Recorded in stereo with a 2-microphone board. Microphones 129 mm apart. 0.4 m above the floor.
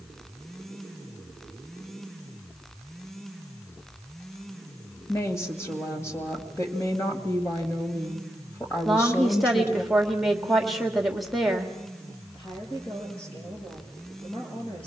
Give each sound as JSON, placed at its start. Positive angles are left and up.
{"t": 5.1, "sound": "a woman speaking", "side_deg": 25, "distance_m": 2.5}
{"t": 8.8, "sound": "a woman speaking", "side_deg": 0, "distance_m": 1.5}
{"t": 12.3, "sound": "a woman speaking", "side_deg": 45, "distance_m": 7.5}